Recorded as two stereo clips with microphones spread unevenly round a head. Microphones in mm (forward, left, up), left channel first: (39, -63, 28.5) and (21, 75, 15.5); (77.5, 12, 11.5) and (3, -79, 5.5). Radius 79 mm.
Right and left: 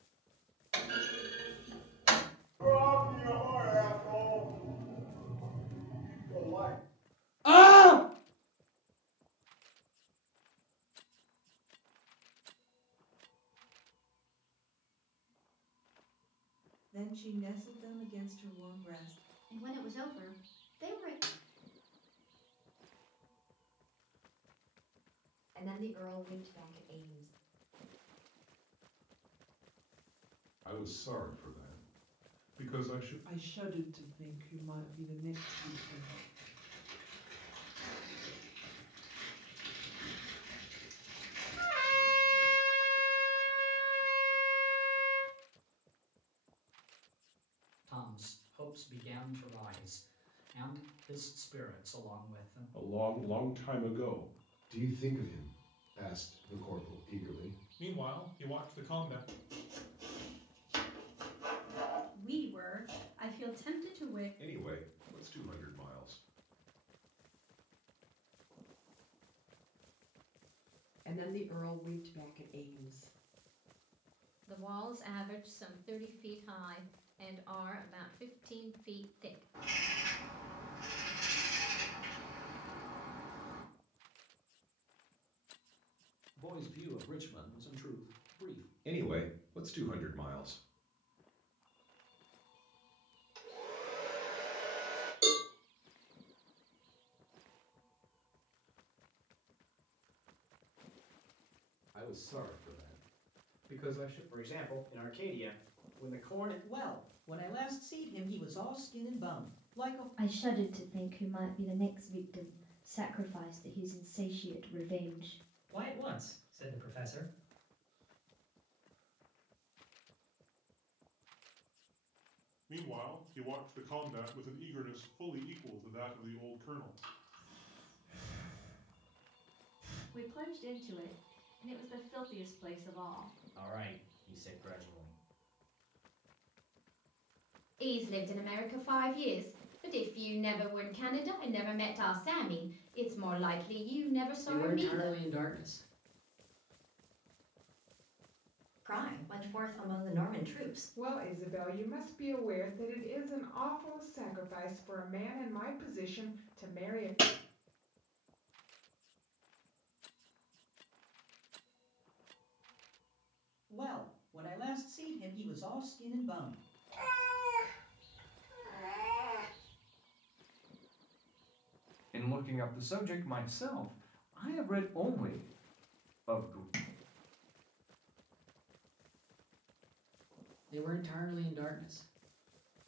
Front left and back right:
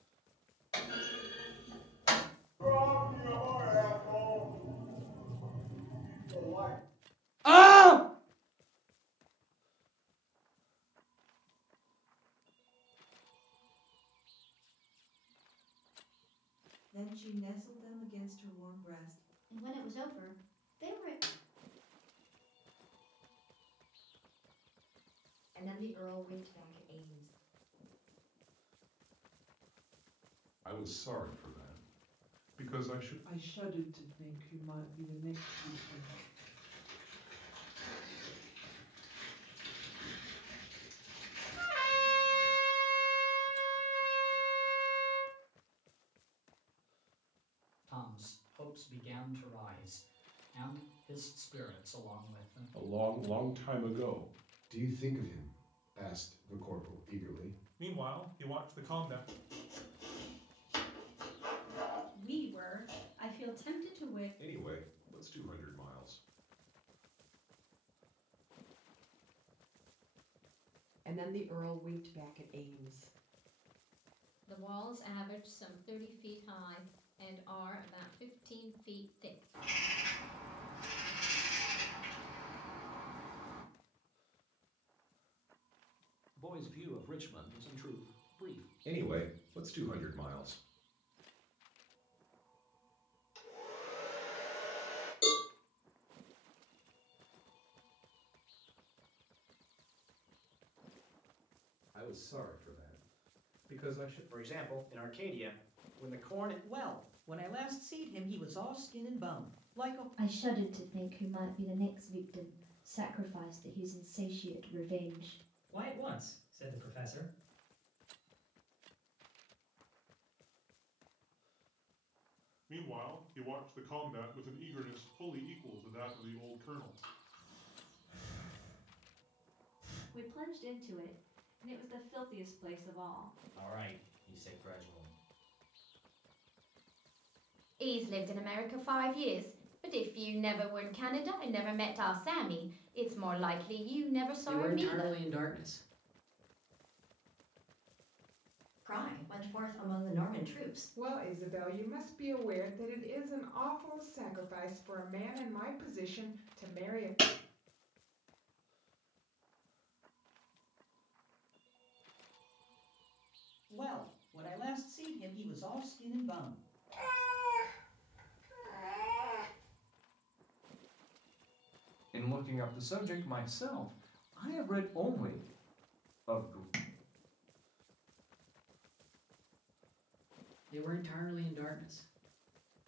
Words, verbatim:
Ah! Then she nestled them against her warm breast. And when it was over, they were. And then the Earl winked back at Ames. I was sorry for that. Because I should. I shuddered to think who might be the next victim. Tom's hopes began to rise, and his spirits along with them. A long, long time ago. Do you think of him? Asked the corporal eagerly. Meanwhile, he watched the combat. We were. I feel tempted to wish. Anyway, what's two hundred miles? And then the Earl winked back at Ames. The walls average some thirty feet high and are about fifteen feet thick. The boy's view of Richmond was in truth brief. Anyway, what's two hundred miles? I was sorry for that. Because I should. For example, in Arcadia, when the corn. Well, when I last seed him, he was all skin and bone, like a. I shuddered to think who might be the next victim, sacrificed to his insatiate revenge. Why at once? Said the professor. Meanwhile, he watched the combat with an eagerness fully equal to that of the old colonel. We plunged into it, and it was the filthiest place of all. All right, he said grudgingly. He's lived in America five years, but if you never were in Canada and never met our Sammy, it's more likely you never saw him either. They were eternally in darkness. Cry went forth among the Norman troops. Well, Isabel, you must be aware that it is an awful sacrifice for a man in my position to marry a... Well, when I last seed him, he was all skin and bone. In looking up the subject myself, I have read only of... They were entirely in darkness.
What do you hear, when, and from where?
0.7 s a clunk: 75° left, 1.8 m
2.6 s a shout: 20° left, 1.6 m
7.5 s a scream: 35° right, 0.6 m
16.9 s a woman speaking: 10° left, 1.2 m
19.5 s a woman speaking: 25° left, 1.3 m
21.2 s a snare drum: 25° left, 0.6 m
25.6 s a woman speaking: 30° left, 1.5 m
30.6 s a man speaking: 40° right, 1.1 m
33.2 s a woman speaking: 80° left, 0.7 m
35.3 s tearing paper: 75° left, 1.7 m
41.6 s a trumpet: 15° right, 1.2 m
47.9 s a man speaking: 80° left, 1.3 m
52.7 s a man speaking: 120° right, 0.5 m
54.7 s a man speaking: 40° right, 0.9 m
57.8 s a man speaking: 85° right, 0.6 m
59.3 s chopping: 50° left, 0.6 m
62.1 s a woman speaking: 30° left, 1.3 m
64.4 s a man speaking: 5° right, 0.9 m
71.0 s a woman speaking: 100° right, 0.6 m
74.5 s a woman speaking: 15° left, 0.6 m
79.5 s a bird: 110° left, 1.1 m
86.4 s a man speaking: 25° right, 0.7 m
88.8 s a man speaking: 175° right, 0.6 m
93.3 s a hair dryer: 40° left, 0.9 m
95.2 s a cowbell: 35° left, 1.4 m
101.9 s a man speaking: 160° left, 0.9 m
104.3 s a man speaking: 35° right, 0.9 m
106.6 s a man speaking: 55° right, 0.6 m
110.2 s a woman speaking: straight behind, 0.9 m
115.7 s a man speaking: 60° left, 1.3 m
122.7 s a man speaking: 150° left, 0.6 m
127.0 s breathing: 85° left, 1.8 m
130.1 s a woman speaking: 165° right, 0.9 m
133.6 s a man speaking: 35° left, 1.6 m
137.8 s a woman speaking: 50° right, 0.7 m
144.5 s a man speaking: 35° right, 0.8 m
148.8 s a woman speaking: 65° left, 1.3 m
151.0 s a woman speaking: 145° right, 0.5 m
157.2 s breaking glass: 25° right, 1.9 m
163.7 s a man speaking: 20° left, 1.3 m
166.9 s a cat meowing: 105° left, 1.3 m
172.1 s a man speaking: 5° right, 0.7 m
176.7 s tapping: 30° right, 0.6 m
180.7 s a man speaking: 40° left, 0.8 m